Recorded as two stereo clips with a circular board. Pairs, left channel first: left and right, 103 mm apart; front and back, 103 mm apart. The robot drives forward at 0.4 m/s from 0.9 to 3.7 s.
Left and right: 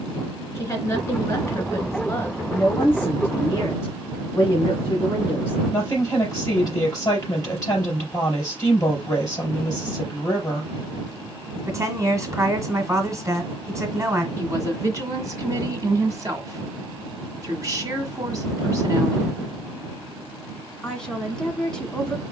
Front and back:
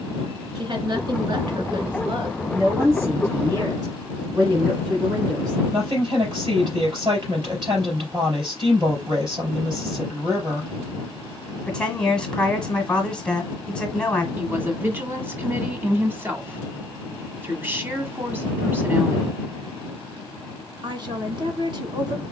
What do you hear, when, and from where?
0.6 s a woman speaking: 145° left, 2.5 m; by 2.4 s 150° left, 3 m
2.5 s a woman speaking: 130° left, 1.5 m; by 5.5 s 145° left, 1.7 m
5.7 s a woman speaking: 145° left, 3.5 m
11.7 s a woman speaking: 75° right, 1.6 m
14.4 s a woman speaking: 125° right, 1.6 m
20.8 s a woman speaking: 170° left, 1.5 m